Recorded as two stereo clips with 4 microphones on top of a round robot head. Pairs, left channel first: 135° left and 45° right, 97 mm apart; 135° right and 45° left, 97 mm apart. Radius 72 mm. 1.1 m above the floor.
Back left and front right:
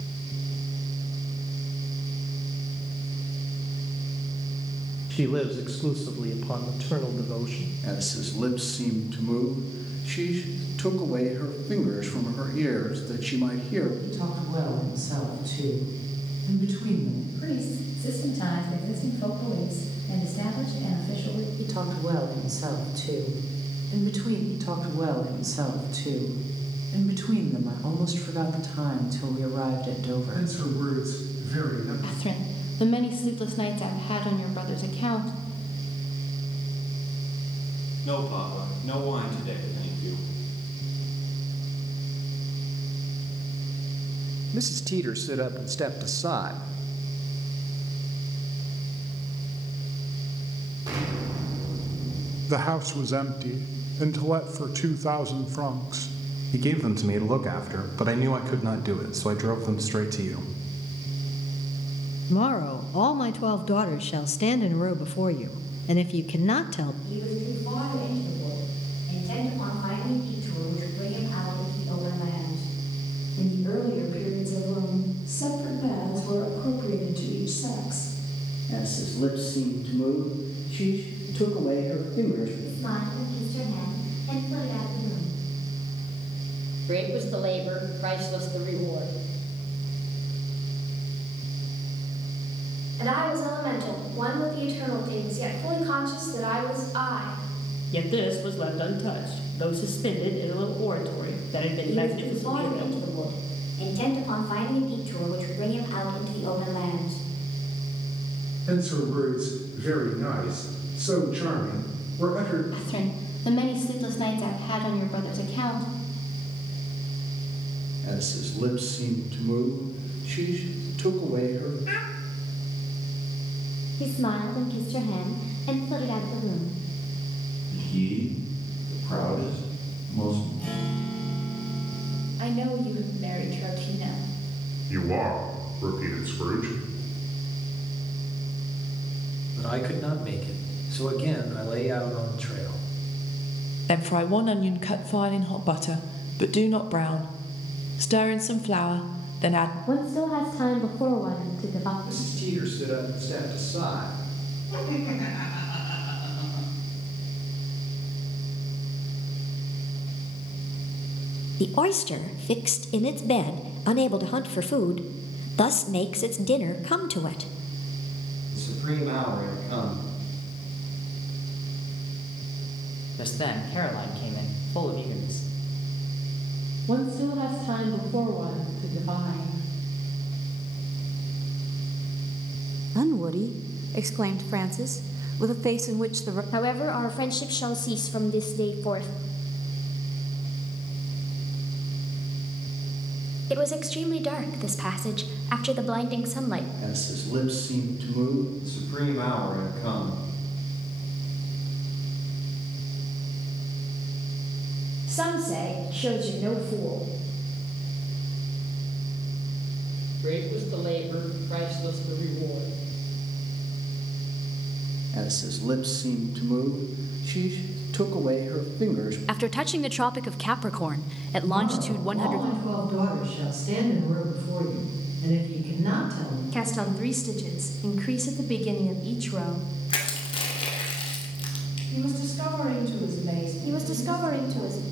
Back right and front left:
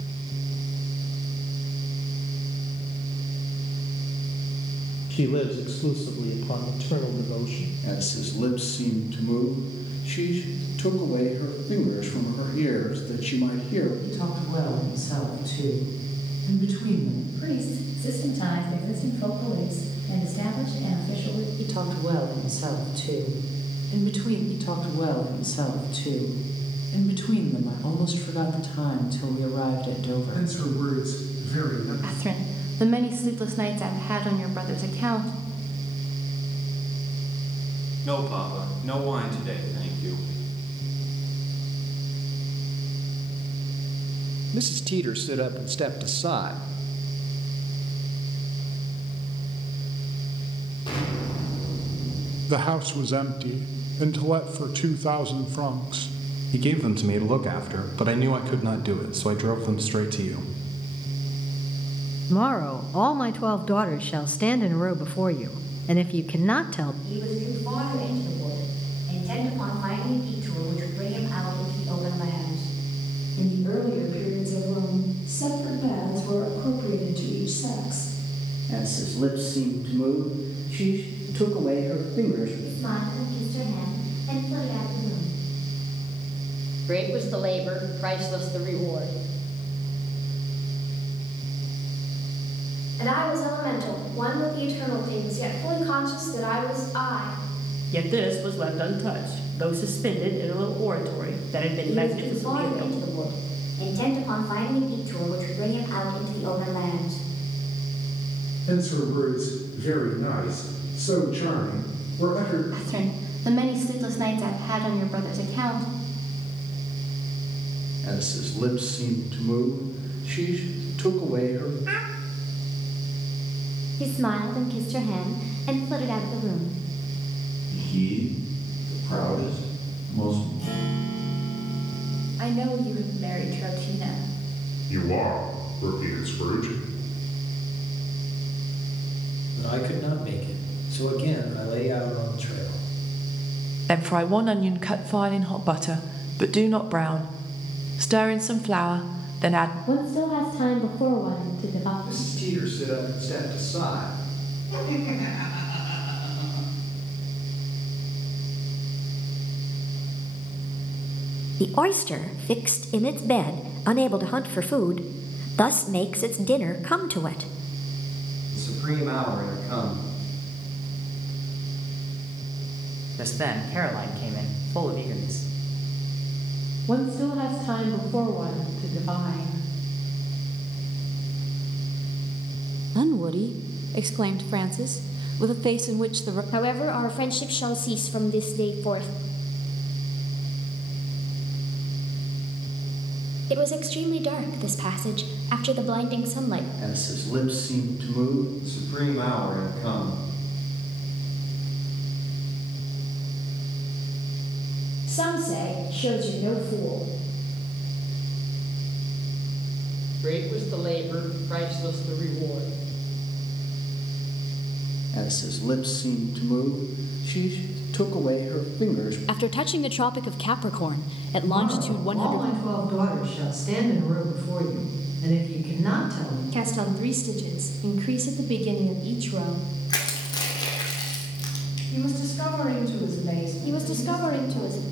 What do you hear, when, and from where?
5.1 s a man speaking: 135° right, 0.9 m
7.8 s a man speaking: 135° right, 1.9 m
14.0 s a woman speaking: 90° right, 7.5 m
17.2 s a woman speaking: straight behind, 7.5 m
21.6 s a woman speaking: 5° left, 2.5 m
24.5 s a woman speaking: 100° right, 1.9 m
30.3 s a man speaking: 100° right, 7.5 m
32.0 s a woman speaking: 110° left, 1.5 m
38.0 s a man speaking: 135° left, 3 m
44.5 s a man speaking: 15° left, 0.8 m
50.9 s an explosion: 95° right, 3 m
52.5 s a man speaking: 10° left, 0.8 m
56.5 s a man speaking: 10° left, 1.0 m
62.3 s a woman speaking: 145° left, 0.5 m
67.0 s a woman speaking: 125° left, 7 m
73.4 s a woman speaking: straight behind, 8 m
78.7 s a man speaking: 110° left, 2.5 m
82.6 s a woman speaking: 165° left, 5 m
86.9 s a woman speaking: 35° right, 2.5 m
93.0 s a woman speaking: 80° right, 5.5 m
97.9 s a man speaking: 110° left, 2 m
101.9 s a woman speaking: 165° left, 3.5 m
108.7 s a man speaking: 115° right, 4.5 m
112.7 s a woman speaking: 105° left, 2.5 m
118.0 s a man speaking: 40° right, 2.5 m
121.9 s a child speaking: 120° left, 1.4 m
124.0 s a woman speaking: 130° left, 1.2 m
127.7 s a man speaking: 170° right, 6.5 m
130.6 s a guitar: 145° right, 6.5 m
132.4 s a woman speaking: 25° right, 3 m
134.9 s a man speaking: 115° right, 3 m
139.6 s a man speaking: 140° right, 2.5 m
143.9 s a woman speaking: 125° left, 0.8 m
149.9 s a woman speaking: 160° right, 1.2 m
152.0 s a man speaking: 60° right, 4 m
154.7 s laughter: 175° right, 8 m
161.6 s a woman speaking: 150° left, 0.7 m
168.5 s a man speaking: 25° right, 5 m
173.2 s a man speaking: 105° left, 1.5 m
176.9 s a woman speaking: 40° right, 2 m
182.9 s a woman speaking: 10° left, 0.7 m
186.5 s a woman speaking: 175° right, 0.9 m
193.5 s a woman speaking: 40° left, 1.3 m
196.8 s a man speaking: 30° right, 3 m
198.6 s a man speaking: 175° right, 5 m
205.1 s a woman speaking: 120° right, 2 m
210.2 s a woman speaking: 40° right, 3.5 m
215.1 s a man speaking: 90° right, 1.2 m
219.3 s a woman speaking: 135° right, 0.5 m
221.4 s a woman speaking: 40° right, 3.5 m
226.5 s a woman speaking: 50° left, 1.6 m
229.9 s crushing: 175° left, 2.5 m
231.9 s a woman speaking: 80° right, 7 m
233.6 s a woman speaking: 95° right, 1.9 m